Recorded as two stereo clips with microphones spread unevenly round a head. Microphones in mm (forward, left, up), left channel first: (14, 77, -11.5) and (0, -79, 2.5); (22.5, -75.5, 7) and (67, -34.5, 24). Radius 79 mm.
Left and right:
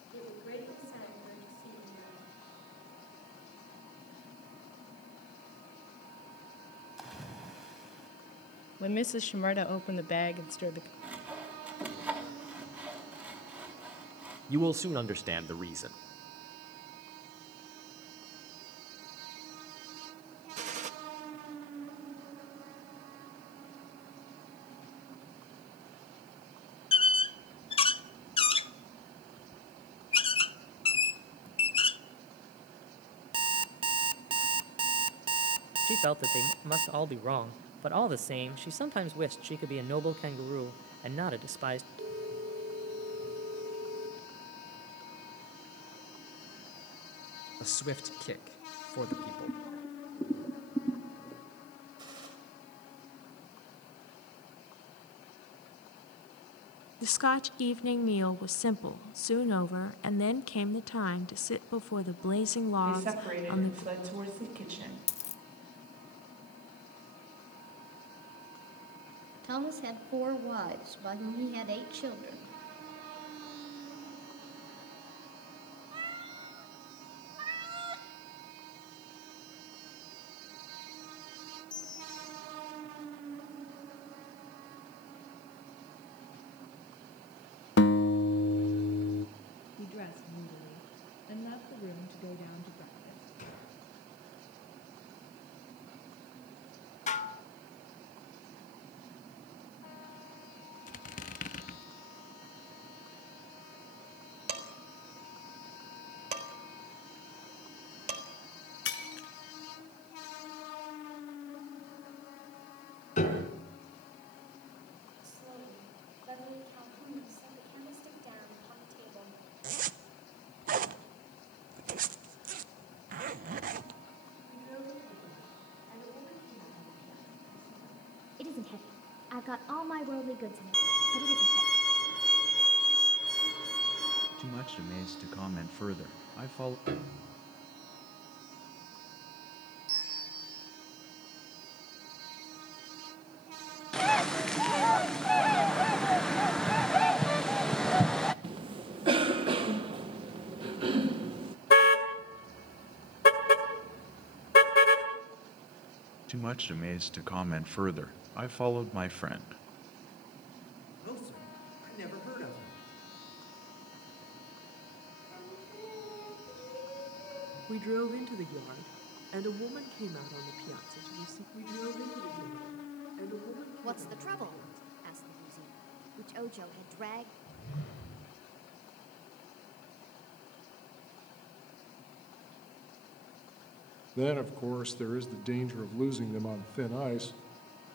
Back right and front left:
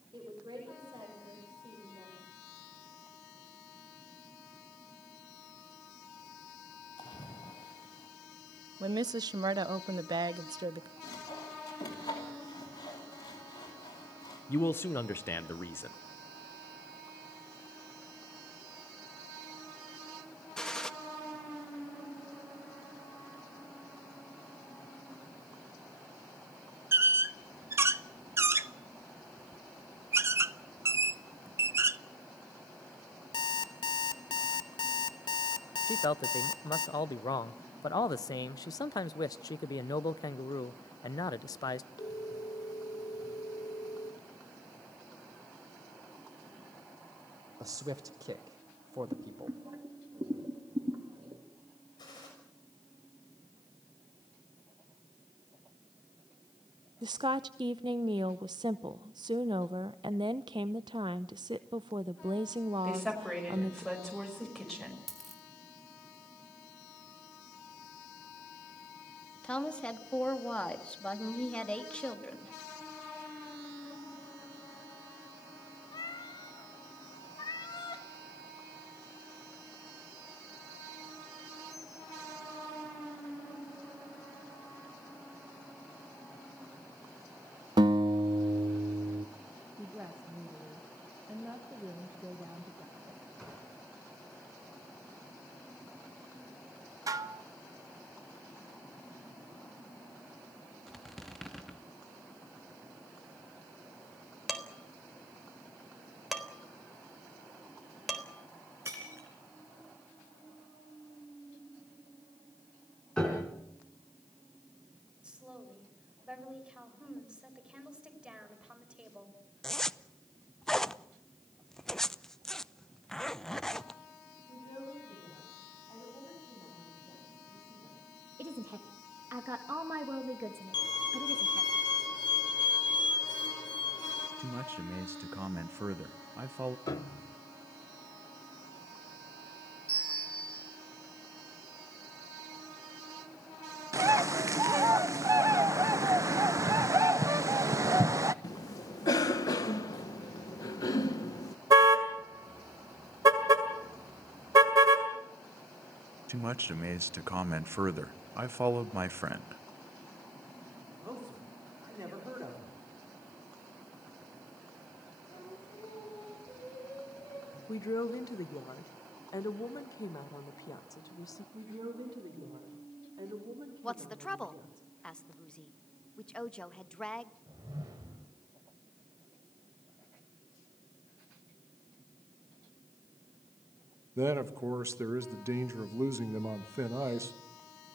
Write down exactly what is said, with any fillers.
It was great insight for me to see you tonight. When Missus Shimerda opened the bag and stirred the... You will soon understand the reason. She felt that they must all be wrong, but all the same, she sometimes wished she could be a noble kangaroo and not a despised... A swift kick for the people. The Scotch evening meal was simple, soon over, and then came the time to sit before the blazing logs. They separated and fled towards the kitchen. Thomas had four wives, by whom he had eight children. He dressed moodily and left the room to go down to breakfast. Beverly Calhoun set the candlestick down upon the table. It isn't heavy. I've got all my worldly goods in it, but it isn't heavy. Too much amazed to comment further. I follow... Too much amazed to comment further. I followed my friend. Wilson? I never heard of him. We drove into the yard, and a woman came out on the piazza to receive. We drove into the yard, and a woman. What's the trouble? Asked the Woozy, which Ojo had dragged. Then, of course, there is the danger of losing them on thin ice.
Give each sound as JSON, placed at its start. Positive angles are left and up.
{"t": 0.1, "sound": "a woman speaking", "azimuth_deg": 105, "distance_m": 7.0}
{"t": 7.0, "sound": "a splash", "azimuth_deg": 175, "distance_m": 3.0}
{"t": 8.8, "sound": "a woman speaking", "azimuth_deg": 35, "distance_m": 0.5}
{"t": 11.0, "sound": "sawing", "azimuth_deg": -175, "distance_m": 2.5}
{"t": 14.5, "sound": "a man speaking", "azimuth_deg": -170, "distance_m": 0.8}
{"t": 20.6, "sound": "a gunshot", "azimuth_deg": -50, "distance_m": 1.2}
{"t": 26.9, "sound": "a squeak", "azimuth_deg": 30, "distance_m": 0.5}
{"t": 33.3, "sound": "an alarm clock", "azimuth_deg": -150, "distance_m": 0.9}
{"t": 35.9, "sound": "a man speaking", "azimuth_deg": -145, "distance_m": 0.5}
{"t": 42.0, "sound": "a phone ringing", "azimuth_deg": -120, "distance_m": 2.5}
{"t": 47.6, "sound": "a man speaking", "azimuth_deg": 105, "distance_m": 0.8}
{"t": 49.1, "sound": "boiling", "azimuth_deg": 5, "distance_m": 2.5}
{"t": 52.0, "sound": "a gunshot", "azimuth_deg": -160, "distance_m": 6.5}
{"t": 57.0, "sound": "a woman speaking", "azimuth_deg": 90, "distance_m": 0.6}
{"t": 62.8, "sound": "a woman speaking", "azimuth_deg": -50, "distance_m": 5.5}
{"t": 65.1, "sound": "a dropped coin", "azimuth_deg": 115, "distance_m": 1.0}
{"t": 69.4, "sound": "a woman speaking", "azimuth_deg": -65, "distance_m": 2.5}
{"t": 75.9, "sound": "a cat meowing", "azimuth_deg": -145, "distance_m": 1.8}
{"t": 81.7, "sound": "a bell", "azimuth_deg": 150, "distance_m": 2.5}
{"t": 87.8, "sound": "a guitar", "azimuth_deg": 60, "distance_m": 0.5}
{"t": 89.8, "sound": "a woman speaking", "azimuth_deg": 125, "distance_m": 1.5}
{"t": 93.4, "sound": "a gunshot", "azimuth_deg": 130, "distance_m": 5.5}
{"t": 97.1, "sound": "dishes clattering", "azimuth_deg": 40, "distance_m": 1.0}
{"t": 100.9, "sound": "a squeak", "azimuth_deg": 120, "distance_m": 1.0}
{"t": 104.5, "sound": "dishes clattering", "azimuth_deg": -45, "distance_m": 4.0}
{"t": 108.8, "sound": "breaking glass", "azimuth_deg": 100, "distance_m": 3.0}
{"t": 113.2, "sound": "a piano", "azimuth_deg": 130, "distance_m": 3.5}
{"t": 115.2, "sound": "a woman speaking", "azimuth_deg": -30, "distance_m": 6.0}
{"t": 119.6, "sound": "a zipper", "azimuth_deg": -55, "distance_m": 0.8}
{"t": 124.5, "sound": "a woman speaking", "azimuth_deg": 165, "distance_m": 8.0}
{"t": 128.4, "sound": "a woman speaking", "azimuth_deg": -10, "distance_m": 1.9}
{"t": 130.7, "sound": "a violin", "azimuth_deg": 175, "distance_m": 3.0}
{"t": 134.4, "sound": "a man speaking", "azimuth_deg": -5, "distance_m": 0.6}
{"t": 136.9, "sound": "a piano", "azimuth_deg": -135, "distance_m": 0.9}
{"t": 139.9, "sound": "a bell", "azimuth_deg": -65, "distance_m": 8.5}
{"t": 143.9, "sound": "a bird", "azimuth_deg": 0, "distance_m": 0.7}
{"t": 148.4, "sound": "a cough", "azimuth_deg": -160, "distance_m": 1.3}
{"t": 151.7, "sound": "a car horn", "azimuth_deg": 60, "distance_m": 2.0}
{"t": 156.3, "sound": "a man speaking", "azimuth_deg": -10, "distance_m": 0.9}
{"t": 161.0, "sound": "a man speaking", "azimuth_deg": 120, "distance_m": 4.5}
{"t": 165.3, "sound": "singing", "azimuth_deg": 170, "distance_m": 7.5}
{"t": 167.7, "sound": "a woman speaking", "azimuth_deg": -115, "distance_m": 1.4}
{"t": 171.5, "sound": "a woman speaking", "azimuth_deg": 65, "distance_m": 3.5}
{"t": 173.8, "sound": "a woman speaking", "azimuth_deg": -60, "distance_m": 1.3}
{"t": 177.5, "sound": "a whoosh", "azimuth_deg": 70, "distance_m": 2.5}
{"t": 184.2, "sound": "a man speaking", "azimuth_deg": 0, "distance_m": 1.5}